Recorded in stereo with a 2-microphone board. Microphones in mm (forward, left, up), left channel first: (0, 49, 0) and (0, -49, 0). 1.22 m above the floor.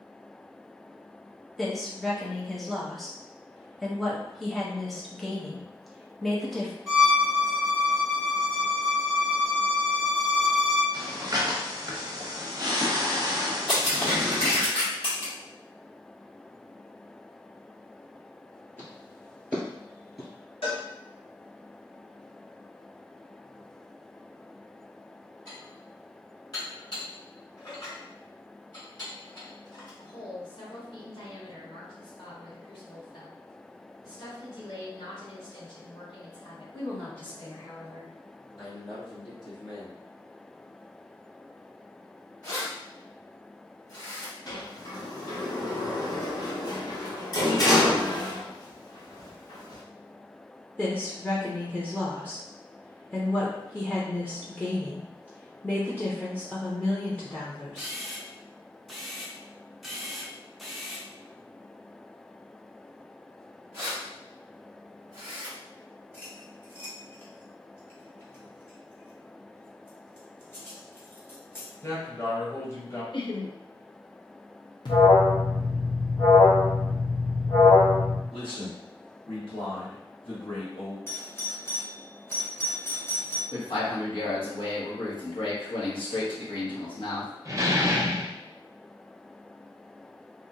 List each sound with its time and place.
1.6 s a woman speaking: centre (ahead or behind), 0.7 m
6.9 s a violin: centre (ahead or behind), 0.9 m
10.9 s breathing: 40° right (ahead or behind), 0.6 m
13.7 s crushing: 70° left (ahead or behind), 1.6 m
18.8 s footsteps: 25° left (ahead or behind), 1.2 m; by 20.3 s centre (ahead or behind), 1.3 m
20.6 s a cowbell: 75° left (ahead or behind), 0.9 m
25.5 s dishes clattering: 50° left (ahead or behind), 1.8 m
30.0 s a woman speaking: 70° left (ahead or behind), 1.7 m
36.7 s a woman speaking: 60° left (ahead or behind), 1.5 m
38.6 s a man speaking: 80° left, 1.6 m
42.4 s keys jangling: 45° left (ahead or behind), 1.4 m
44.5 s a sliding door: 40° left (ahead or behind), 0.8 m
50.8 s a woman speaking: 15° left (ahead or behind), 0.5 m
57.8 s a camera shutter: centre (ahead or behind), 0.6 m
63.7 s keys jangling: 70° left (ahead or behind), 1.5 m
66.1 s cutlery clinking: 25° left (ahead or behind), 0.9 m
71.8 s a man speaking: 25° left (ahead or behind), 0.9 m
73.1 s laughter: 55° left (ahead or behind), 0.5 m
74.8 s an alarm: 50° left (ahead or behind), 0.6 m
78.3 s a man speaking: 75° left (ahead or behind), 1.8 m
81.1 s a doorbell: 25° left (ahead or behind), 0.7 m
83.5 s a man speaking: 60° left (ahead or behind), 1.1 m
87.5 s a door slam: 35° right (ahead or behind), 0.5 m